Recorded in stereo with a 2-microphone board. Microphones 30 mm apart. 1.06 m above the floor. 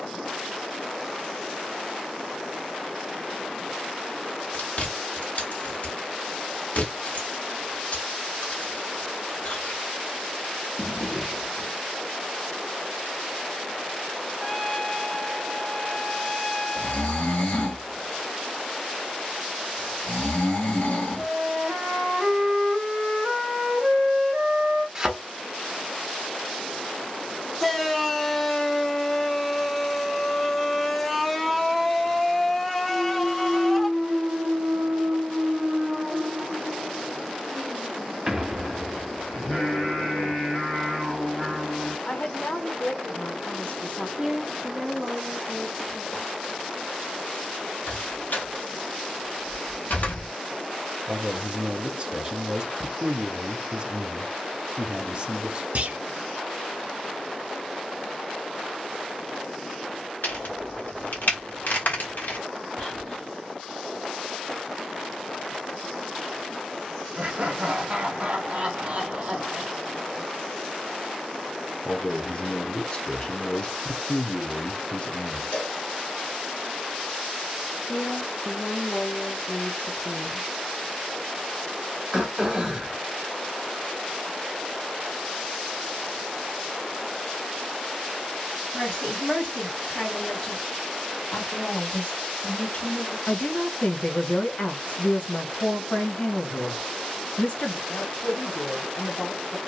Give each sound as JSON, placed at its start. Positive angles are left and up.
{"t": 4.5, "sound": "chewing", "side_deg": 55, "distance_m": 1.7}
{"t": 10.8, "sound": "a drawer", "side_deg": 70, "distance_m": 1.3}
{"t": 14.4, "sound": "a trumpet", "side_deg": 10, "distance_m": 1.6}
{"t": 16.8, "sound": "snoring", "side_deg": 50, "distance_m": 1.2}
{"t": 21.2, "sound": "a flute", "side_deg": -5, "distance_m": 1.5}
{"t": 24.9, "sound": "a thud", "side_deg": -20, "distance_m": 0.9}
{"t": 27.6, "sound": "a shout", "side_deg": 10, "distance_m": 0.7}
{"t": 32.9, "sound": "a clunk", "side_deg": -20, "distance_m": 0.7}
{"t": 39.3, "sound": "singing", "side_deg": 25, "distance_m": 1.5}
{"t": 42.0, "sound": "a woman speaking", "side_deg": 50, "distance_m": 0.7}
{"t": 44.2, "sound": "a woman speaking", "side_deg": -20, "distance_m": 1.3}
{"t": 47.9, "sound": "a door slam", "side_deg": 60, "distance_m": 1.0}
{"t": 51.1, "sound": "a man speaking", "side_deg": -30, "distance_m": 0.6}
{"t": 55.8, "sound": "a clunk", "side_deg": -45, "distance_m": 0.7}
{"t": 60.2, "sound": "a crack", "side_deg": 70, "distance_m": 1.2}
{"t": 62.8, "sound": "whispering", "side_deg": 60, "distance_m": 1.1}
{"t": 67.2, "sound": "laughter", "side_deg": -45, "distance_m": 1.0}
{"t": 71.8, "sound": "a man speaking", "side_deg": 35, "distance_m": 0.8}
{"t": 75.5, "sound": "a cowbell", "side_deg": 50, "distance_m": 1.7}
{"t": 77.9, "sound": "a woman speaking", "side_deg": 55, "distance_m": 0.5}
{"t": 82.1, "sound": "throat clearing", "side_deg": -20, "distance_m": 1.0}
{"t": 88.7, "sound": "a woman speaking", "side_deg": 50, "distance_m": 2.0}
{"t": 91.3, "sound": "a woman speaking", "side_deg": 50, "distance_m": 1.6}
{"t": 93.3, "sound": "a woman speaking", "side_deg": 60, "distance_m": 1.1}
{"t": 97.9, "sound": "a woman speaking", "side_deg": 75, "distance_m": 0.8}